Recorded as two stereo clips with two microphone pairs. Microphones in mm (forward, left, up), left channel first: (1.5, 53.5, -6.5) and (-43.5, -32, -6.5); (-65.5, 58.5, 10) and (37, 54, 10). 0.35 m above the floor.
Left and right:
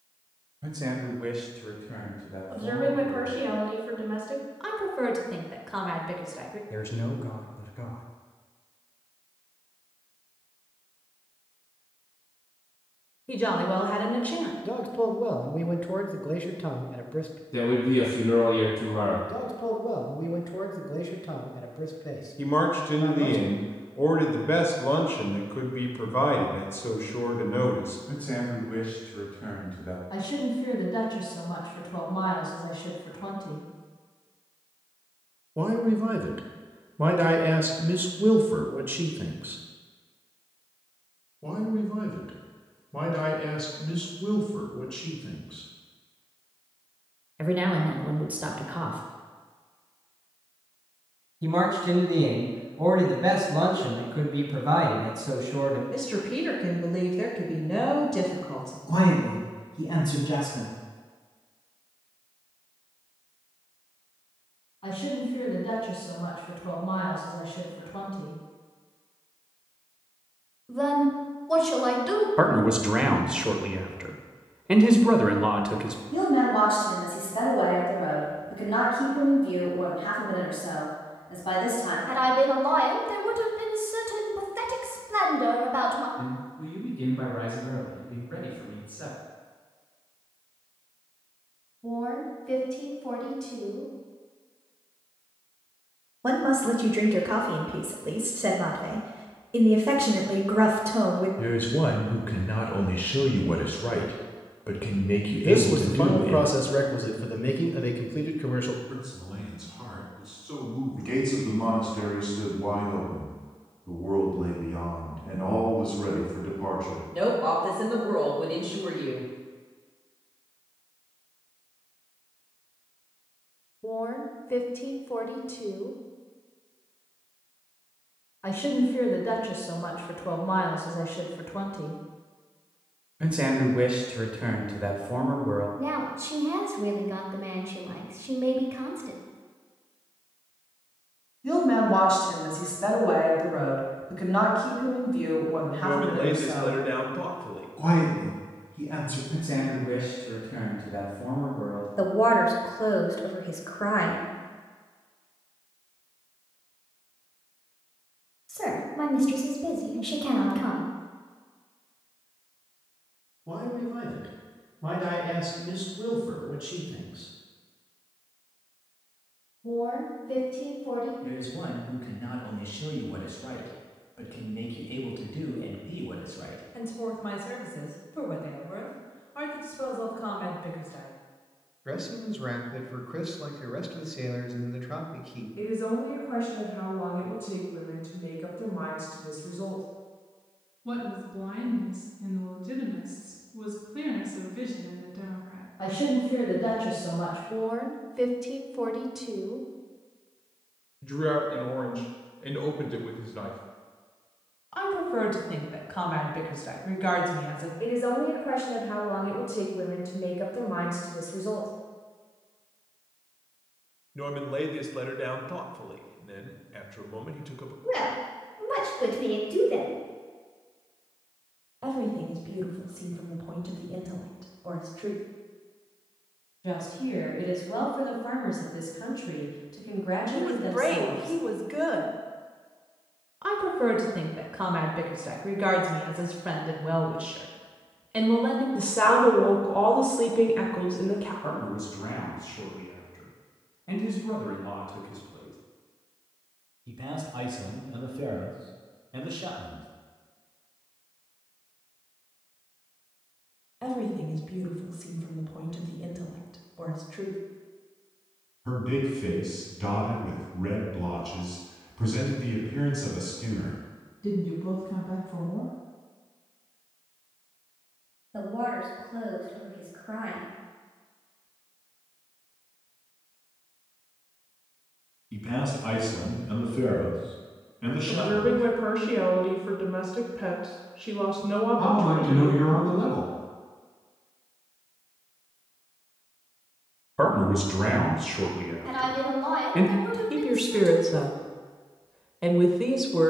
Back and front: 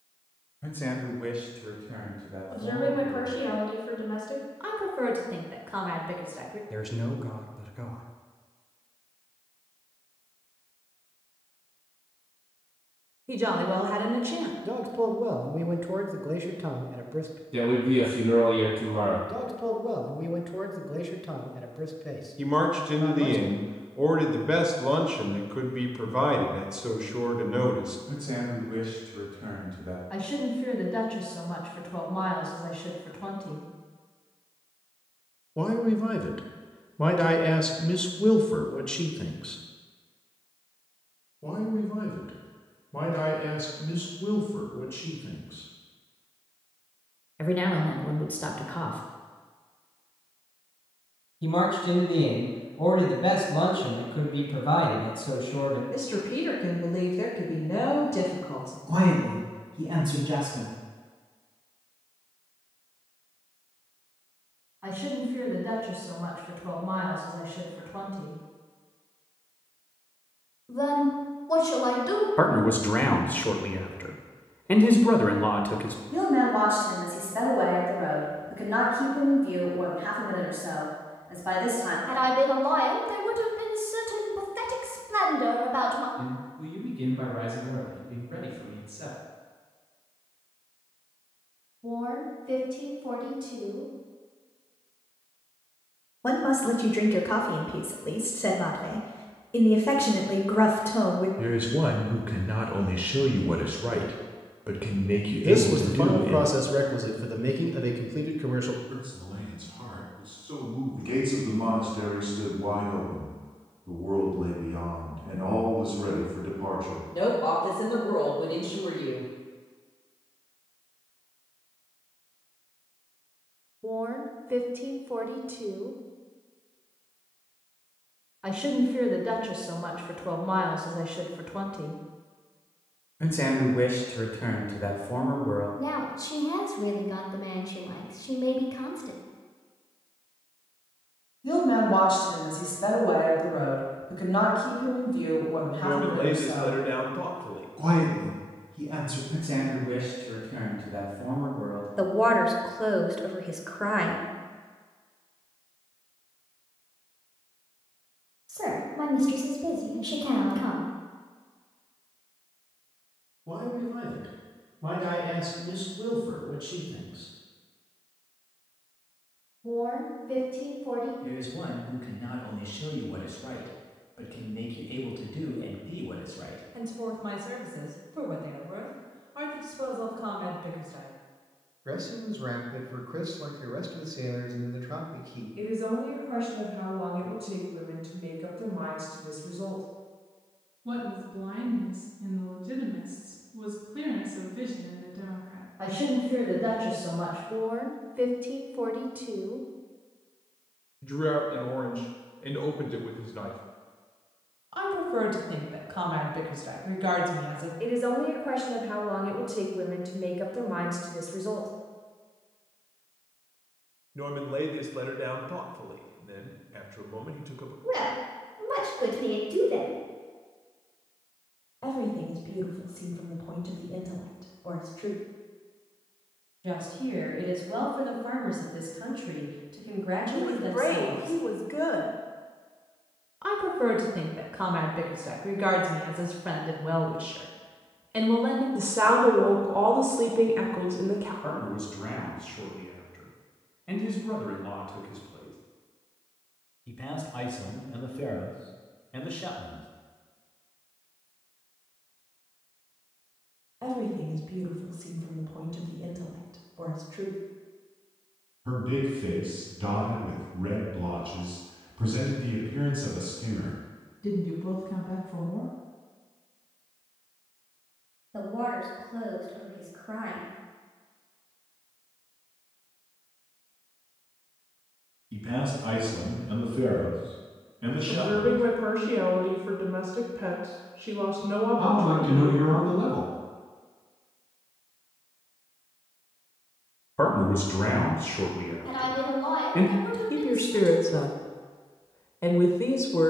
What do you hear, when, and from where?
0.6 s a man speaking: 125° right, 1.4 m; by 3.5 s 35° left, 3 m
2.5 s a woman speaking: 175° right, 1.7 m
4.6 s a woman speaking: 30° right, 1.2 m
6.7 s a man speaking: 85° left, 1.0 m
13.3 s a woman speaking: 20° left, 1.0 m
14.7 s a man speaking: 15° left, 0.8 m
17.5 s a man speaking: 15° left, 3 m
19.3 s a man speaking: 90° left, 1.2 m
22.4 s a man speaking: 75° left, 1.1 m
28.1 s a man speaking: 10° right, 2.5 m
30.1 s a woman speaking: 100° left, 2.0 m
35.6 s a man speaking: 120° right, 0.8 m
41.4 s a man speaking: 140° left, 1.7 m
47.4 s a man speaking: 155° right, 1.0 m
51.4 s a man speaking: 165° right, 1.6 m
55.9 s a woman speaking: 145° left, 1.0 m
58.9 s a man speaking: 30° left, 3 m
64.8 s a woman speaking: 65° left, 2.5 m
70.7 s a woman speaking: 150° left, 1.4 m
72.4 s a man speaking: straight behind, 0.8 m
76.1 s a woman speaking: 65° left, 3 m
82.1 s a woman speaking: 60° right, 1.3 m
86.2 s a man speaking: 5° right, 3 m
91.8 s a woman speaking: 20° right, 2.5 m
96.2 s a woman speaking: 145° right, 0.9 m
101.4 s a man speaking: 45° left, 0.8 m
105.4 s a man speaking: 25° left, 1.0 m
108.9 s a man speaking: 35° right, 3 m
111.0 s a man speaking: 15° right, 3.5 m
117.1 s a woman speaking: 170° left, 1.4 m
123.8 s a woman speaking: 45° left, 0.9 m
128.4 s a woman speaking: 70° left, 0.9 m
133.2 s a man speaking: 175° right, 1.2 m
135.8 s a woman speaking: 160° right, 1.2 m
141.4 s a woman speaking: 140° left, 2 m
145.8 s a man speaking: 130° left, 1.1 m
147.8 s a man speaking: straight ahead, 2.5 m
149.3 s a man speaking: 15° left, 3.5 m
152.0 s a woman speaking: 85° left, 1.1 m
158.5 s a woman speaking: 25° right, 2.0 m
163.5 s a man speaking: 40° right, 2.5 m
169.6 s a woman speaking: 80° left, 3 m
171.2 s a man speaking: 120° left, 2 m
176.7 s a woman speaking: 15° left, 1.8 m
181.8 s a man speaking: 30° right, 1.1 m
185.6 s a woman speaking: straight ahead, 3 m
190.8 s a woman speaking: 30° right, 2.5 m
195.8 s a woman speaking: 55° left, 1.3 m
197.5 s a woman speaking: 35° right, 0.9 m
201.0 s a man speaking: 125° left, 0.9 m
204.7 s a woman speaking: 15° right, 1.5 m
207.8 s a woman speaking: 85° left, 1.0 m
214.2 s a man speaking: 25° right, 1.0 m
217.8 s a woman speaking: 15° right, 1.5 m
221.8 s a woman speaking: 155° right, 1.6 m
226.6 s a woman speaking: 25° left, 2.0 m
230.3 s a woman speaking: 160° left, 1.1 m
233.4 s a woman speaking: 60° right, 0.9 m
238.8 s a woman speaking: 15° left, 0.9 m
241.4 s a man speaking: 100° left, 2.5 m
246.9 s a man speaking: 110° right, 1.2 m
253.8 s a woman speaking: 30° right, 1.8 m
258.6 s a man speaking: 25° right, 3.5 m
264.2 s a woman speaking: 120° left, 2.5 m
268.3 s a woman speaking: 50° right, 1.6 m
275.3 s a man speaking: 25° right, 3 m
278.1 s a woman speaking: 40° right, 1.0 m
281.8 s a man speaking: 25° left, 3 m
287.2 s a man speaking: 155° left, 0.9 m
288.9 s a woman speaking: 155° left, 2.5 m
290.3 s a woman speaking: 160° left, 0.9 m